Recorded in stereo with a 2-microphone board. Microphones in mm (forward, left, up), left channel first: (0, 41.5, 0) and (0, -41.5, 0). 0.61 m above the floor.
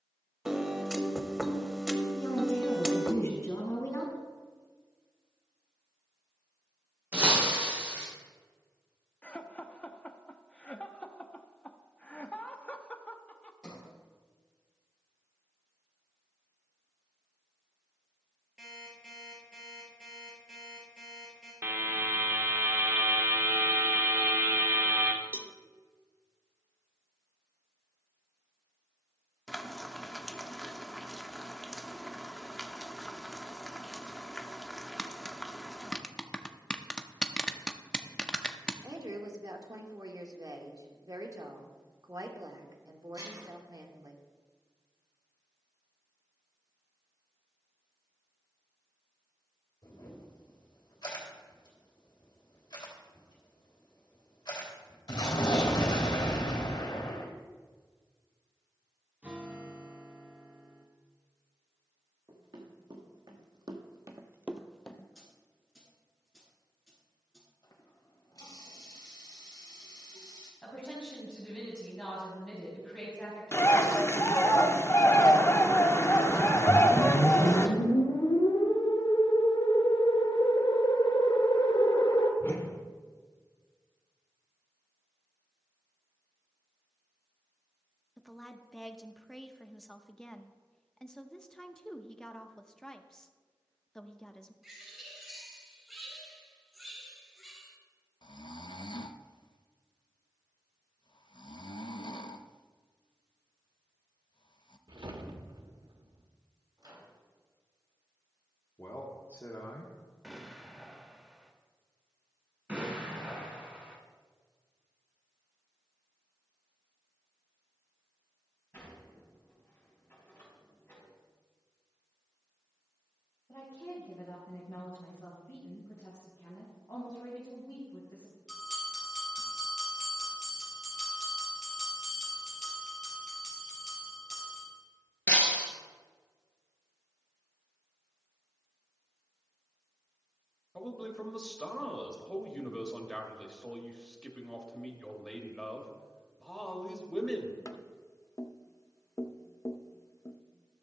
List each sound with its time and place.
0.5 s a piano: 10° right (ahead or behind), 0.7 m
2.1 s a woman speaking: 40° left (ahead or behind), 4.5 m
7.1 s breaking glass: 20° right (ahead or behind), 3 m
9.2 s laughter: 20° left (ahead or behind), 0.6 m
13.6 s a sliding door: 10° left (ahead or behind), 5 m
18.6 s an alarm clock: 10° right (ahead or behind), 4.5 m
21.6 s a buzzer: 25° right (ahead or behind), 1.0 m
25.3 s a cowbell: 30° left (ahead or behind), 0.5 m
29.5 s frying: 10° left (ahead or behind), 0.5 m
35.0 s tapping: 10° left (ahead or behind), 0.5 m
38.8 s a woman speaking: 50° right (ahead or behind), 1.3 m
43.1 s dishes clattering: 50° right (ahead or behind), 3.5 m
49.8 s a camera shutter: 65° left (ahead or behind), 2.5 m
55.1 s an explosion: 70° left (ahead or behind), 2.5 m
59.2 s a guitar: 15° right (ahead or behind), 1.6 m
62.3 s running footsteps: 60° right (ahead or behind), 2.5 m; by 65.0 s 20° left (ahead or behind), 1.0 m
65.2 s a dropped coin: centre (ahead or behind), 4.5 m
67.6 s a running tap: 50° left (ahead or behind), 1.8 m
70.6 s a woman speaking: 10° left (ahead or behind), 4 m
73.5 s a bird: 35° left (ahead or behind), 0.8 m
76.7 s a whoosh: 65° left (ahead or behind), 1.4 m
82.4 s a whoosh: 30° left (ahead or behind), 0.8 m
88.2 s a woman speaking: 10° left (ahead or behind), 0.7 m
94.6 s a bird: 5° right (ahead or behind), 2.5 m
98.2 s snoring: 65° left (ahead or behind), 0.5 m
104.9 s a whoosh: 70° right (ahead or behind), 0.8 m
106.8 s a microwave: 60° right (ahead or behind), 3 m
108.8 s a man speaking: 30° left (ahead or behind), 1.1 m
110.2 s an explosion: centre (ahead or behind), 1.2 m
112.7 s an explosion: 15° right (ahead or behind), 2.5 m
118.7 s a sliding door: 20° left (ahead or behind), 5 m
123.5 s a woman speaking: 30° left (ahead or behind), 3.5 m
128.5 s a bell: centre (ahead or behind), 4 m
135.3 s breaking glass: 20° left (ahead or behind), 1.6 m
140.8 s a man speaking: 15° left (ahead or behind), 1.2 m
147.7 s tapping: 40° left (ahead or behind), 0.5 m